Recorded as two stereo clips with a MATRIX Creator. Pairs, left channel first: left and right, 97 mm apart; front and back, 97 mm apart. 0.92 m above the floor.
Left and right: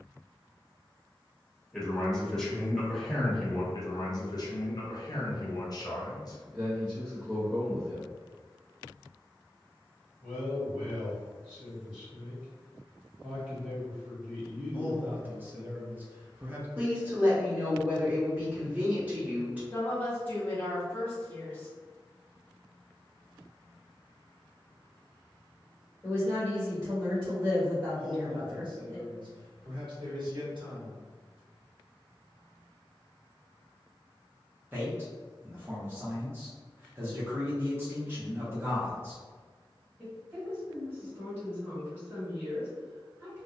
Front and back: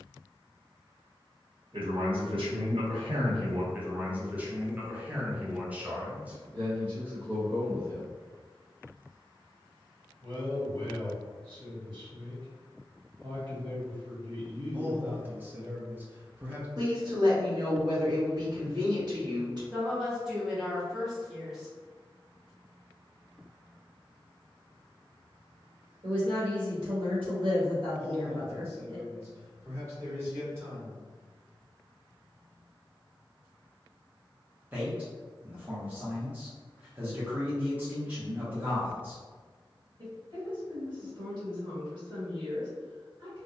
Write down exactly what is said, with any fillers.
It reminds the fisherman of a heron he once it reminds the fisherman of a heron he once shot at. Then he took the cloak home with him. Well, well, said the snake, I can never forget you. Hold on, said Aramis. Perhaps. Please to let me know whether it will be convenient to you. To Some of us do in our first years. It was not easy to learn to live without Hold the dear on, mother. Said Aramis. Perhaps there is yet time. Fate, in the form of science, has decreed the extinction of the gods. If it has been Missus Thornton's home for some years, I can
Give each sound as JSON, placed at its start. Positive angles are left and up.
{"t": 1.7, "sound": "a man speaking", "azimuth_deg": 175, "distance_m": 1.1}
{"t": 3.7, "sound": "a man speaking", "azimuth_deg": 110, "distance_m": 0.7}
{"t": 6.5, "sound": "a man speaking", "azimuth_deg": -175, "distance_m": 1.1}
{"t": 10.2, "sound": "a man speaking", "azimuth_deg": -165, "distance_m": 1.6}
{"t": 14.7, "sound": "a man speaking", "azimuth_deg": -135, "distance_m": 0.6}
{"t": 16.8, "sound": "a woman speaking", "azimuth_deg": -160, "distance_m": 1.3}
{"t": 19.7, "sound": "a woman speaking", "azimuth_deg": 100, "distance_m": 0.6}
{"t": 26.0, "sound": "a woman speaking", "azimuth_deg": -170, "distance_m": 1.1}
{"t": 28.0, "sound": "a man speaking", "azimuth_deg": -120, "distance_m": 1.2}
{"t": 34.7, "sound": "a man speaking", "azimuth_deg": -125, "distance_m": 0.8}
{"t": 40.0, "sound": "a woman speaking", "azimuth_deg": -155, "distance_m": 1.8}